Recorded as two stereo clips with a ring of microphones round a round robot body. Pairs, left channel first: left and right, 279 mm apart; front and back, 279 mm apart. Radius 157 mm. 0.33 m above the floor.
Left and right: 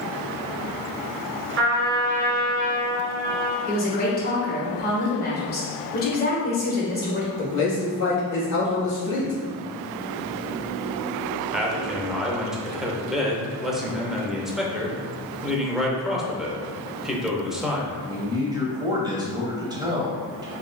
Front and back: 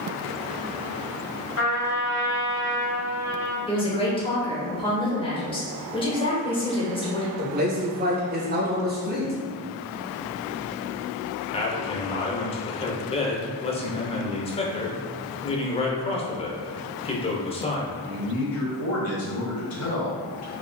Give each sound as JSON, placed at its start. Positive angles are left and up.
{"t": 1.6, "sound": "a trumpet", "azimuth_deg": -45, "distance_m": 1.9}
{"t": 3.7, "sound": "a woman speaking", "azimuth_deg": 60, "distance_m": 1.6}
{"t": 7.4, "sound": "a man speaking", "azimuth_deg": 130, "distance_m": 1.7}
{"t": 11.5, "sound": "a man speaking", "azimuth_deg": -5, "distance_m": 0.8}
{"t": 18.0, "sound": "a man speaking", "azimuth_deg": -15, "distance_m": 1.6}